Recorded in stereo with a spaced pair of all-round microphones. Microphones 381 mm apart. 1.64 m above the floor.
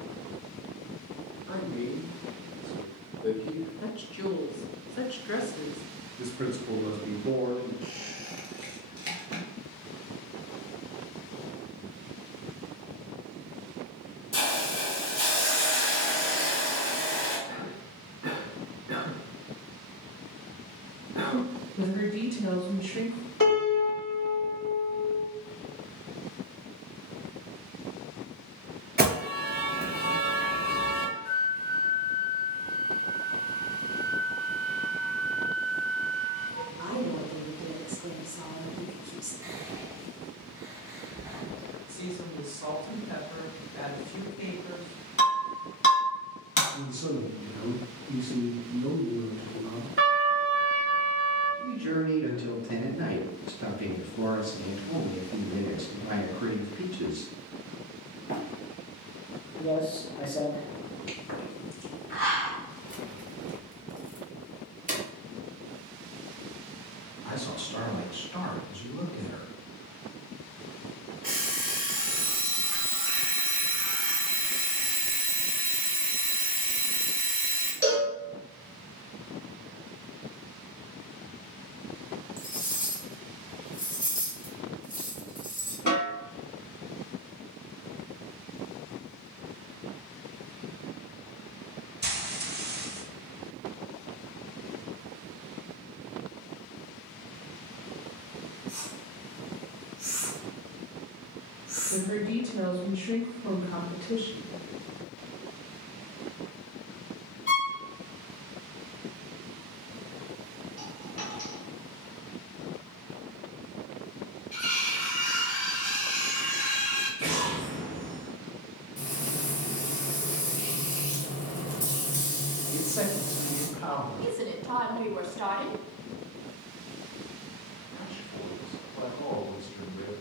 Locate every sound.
1.5 s a man speaking: 35° left (ahead or behind), 1.1 m
3.8 s a woman speaking: 40° left (ahead or behind), 0.6 m
6.2 s a man speaking: 25° right (ahead or behind), 0.8 m
7.8 s a squeak: 40° right (ahead or behind), 1.0 m
14.3 s a hiss: 35° left (ahead or behind), 1.2 m
17.5 s a cough: 50° right (ahead or behind), 0.7 m
21.8 s a woman speaking: 45° left (ahead or behind), 1.3 m
23.4 s a piano: 55° left (ahead or behind), 1.8 m
29.0 s an alarm: 25° right (ahead or behind), 0.7 m
31.2 s a flute: 20° left (ahead or behind), 0.6 m
36.8 s a woman speaking: 40° right (ahead or behind), 0.9 m
39.4 s whispering: 5° right (ahead or behind), 0.9 m
41.9 s a woman speaking: 75° left (ahead or behind), 1.5 m
45.2 s breaking glass: 35° left (ahead or behind), 1.4 m
46.7 s a man speaking: 50° right (ahead or behind), 0.9 m
50.0 s a trumpet: 35° right (ahead or behind), 0.7 m
51.6 s a man speaking: 45° left (ahead or behind), 1.9 m
58.3 s running footsteps: 20° right (ahead or behind), 1.7 m
59.6 s a man speaking: 15° left (ahead or behind), 0.8 m
61.1 s a pop: 50° left (ahead or behind), 1.8 m
62.9 s keys jangling: 20° right (ahead or behind), 0.6 m
67.2 s a man speaking: 75° left (ahead or behind), 1.6 m
71.2 s an alarm clock: 20° right (ahead or behind), 1.1 m
77.8 s a cowbell: 25° right (ahead or behind), 1.9 m
82.4 s cutlery clinking: 20° left (ahead or behind), 0.8 m
85.9 s a snare drum: 50° left (ahead or behind), 1.4 m
92.0 s frying: 25° right (ahead or behind), 0.6 m
98.7 s a whoosh: 40° left (ahead or behind), 0.8 m
101.9 s a woman speaking: 50° left (ahead or behind), 1.3 m
107.5 s a violin: 30° left (ahead or behind), 1.5 m
110.8 s a dropped coin: 20° right (ahead or behind), 2.0 m
114.5 s cutlery clinking: 20° left (ahead or behind), 0.8 m
117.2 s an explosion: 85° right, 0.8 m
119.0 s frying: 20° left (ahead or behind), 0.9 m
122.7 s a man speaking: 10° left (ahead or behind), 0.9 m
124.2 s a woman speaking: 75° right (ahead or behind), 0.7 m
127.9 s a man speaking: 70° left (ahead or behind), 1.6 m